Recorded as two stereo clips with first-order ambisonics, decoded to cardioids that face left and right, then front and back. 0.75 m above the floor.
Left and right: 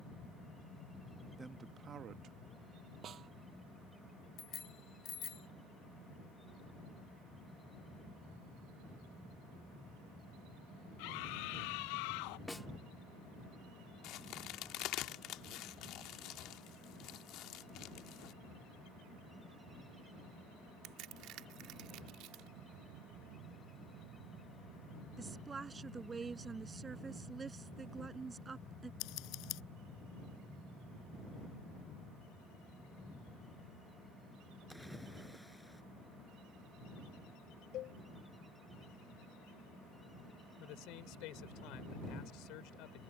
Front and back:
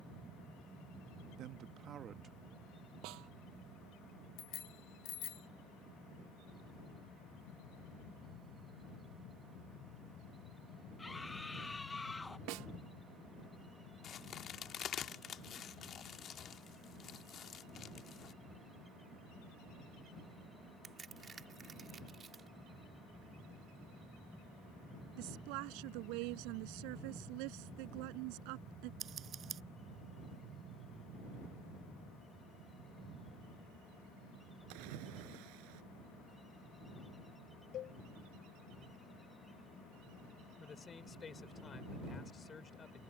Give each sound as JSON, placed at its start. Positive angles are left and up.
{"t": 1.4, "sound": "a man speaking", "azimuth_deg": -170}
{"t": 3.0, "sound": "a snare drum", "azimuth_deg": -150}
{"t": 4.4, "sound": "a bicycle bell", "azimuth_deg": 35}
{"t": 11.0, "sound": "a scream", "azimuth_deg": 80}
{"t": 12.5, "sound": "a snare drum", "azimuth_deg": 175}
{"t": 14.0, "sound": "a crack", "azimuth_deg": 55}
{"t": 20.8, "sound": "a crack", "azimuth_deg": -115}
{"t": 25.2, "sound": "a woman speaking", "azimuth_deg": -165}
{"t": 29.0, "sound": "scissors", "azimuth_deg": 120}
{"t": 34.7, "sound": "a splash", "azimuth_deg": 180}
{"t": 37.7, "sound": "a cowbell", "azimuth_deg": 50}
{"t": 40.6, "sound": "a man speaking", "azimuth_deg": 70}